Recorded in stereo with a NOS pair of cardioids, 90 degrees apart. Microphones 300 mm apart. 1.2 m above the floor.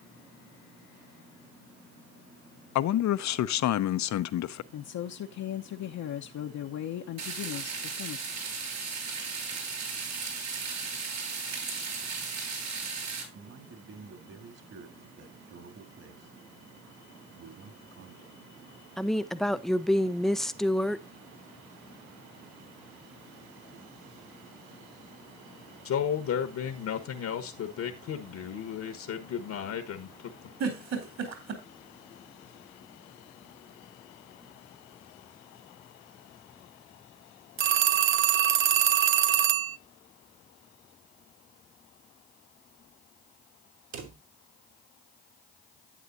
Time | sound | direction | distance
2.8 | a man speaking | 65° left | 0.8 m
4.7 | a woman speaking | 70° left | 1.0 m
7.2 | frying | 65° right | 7.5 m
13.3 | a man speaking | 55° right | 3 m
19.0 | a woman speaking | straight ahead | 0.8 m
25.9 | a man speaking | 65° left | 1.4 m
30.6 | a giggle | 60° right | 4 m
37.6 | a phone ringing | 45° right | 0.5 m
43.9 | a drawer | 65° right | 2.5 m